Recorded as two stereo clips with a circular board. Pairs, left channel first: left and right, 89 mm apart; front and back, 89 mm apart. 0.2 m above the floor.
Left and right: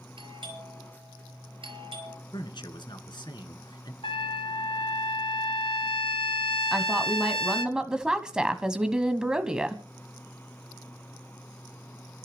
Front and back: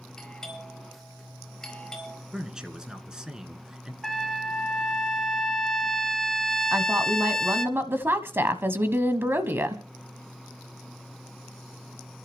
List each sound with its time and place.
0.2 s a doorbell: 85° right, 5.5 m
2.3 s a man speaking: 100° left, 1.9 m
4.0 s a trumpet: 85° left, 0.9 m
6.7 s a woman speaking: 160° right, 1.1 m